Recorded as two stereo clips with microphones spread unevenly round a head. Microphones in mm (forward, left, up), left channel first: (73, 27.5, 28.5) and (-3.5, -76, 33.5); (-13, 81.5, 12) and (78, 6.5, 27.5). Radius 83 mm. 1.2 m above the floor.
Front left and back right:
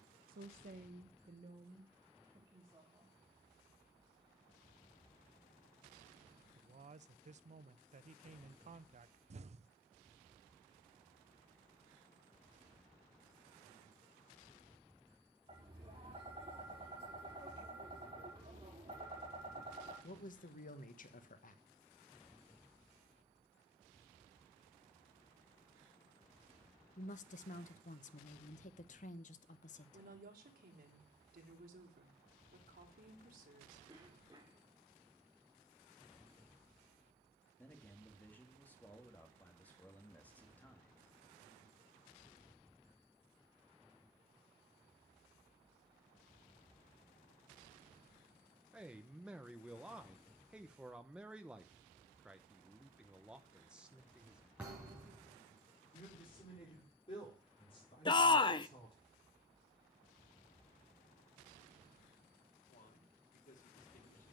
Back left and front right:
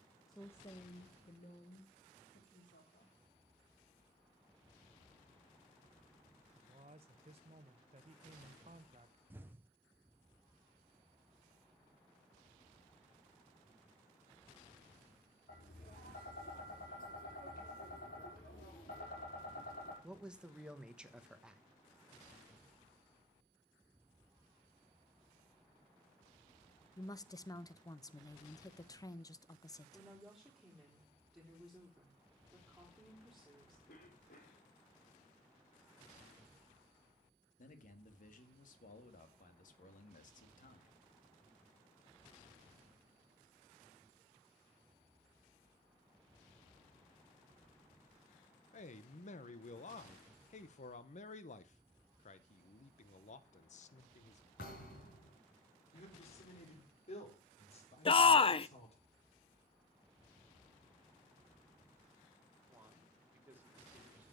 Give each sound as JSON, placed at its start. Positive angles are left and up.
{"t": 0.3, "sound": "a woman speaking", "azimuth_deg": -130, "distance_m": 0.8}
{"t": 6.5, "sound": "a man speaking", "azimuth_deg": -95, "distance_m": 0.8}
{"t": 9.3, "sound": "an explosion", "azimuth_deg": -120, "distance_m": 0.7}
{"t": 15.5, "sound": "tapping", "azimuth_deg": 170, "distance_m": 6.5}
{"t": 20.0, "sound": "a man speaking", "azimuth_deg": 45, "distance_m": 1.4}
{"t": 27.0, "sound": "a woman speaking", "azimuth_deg": 85, "distance_m": 1.0}
{"t": 29.9, "sound": "a woman speaking", "azimuth_deg": -130, "distance_m": 3.5}
{"t": 33.9, "sound": "a cough", "azimuth_deg": 165, "distance_m": 4.0}
{"t": 37.6, "sound": "a man speaking", "azimuth_deg": 135, "distance_m": 1.8}
{"t": 48.7, "sound": "a man speaking", "azimuth_deg": 150, "distance_m": 0.8}
{"t": 54.6, "sound": "a thud", "azimuth_deg": 150, "distance_m": 4.0}
{"t": 55.9, "sound": "a man speaking", "azimuth_deg": 110, "distance_m": 4.5}
{"t": 58.0, "sound": "a shout", "azimuth_deg": 105, "distance_m": 0.7}
{"t": 62.7, "sound": "a man speaking", "azimuth_deg": 35, "distance_m": 2.5}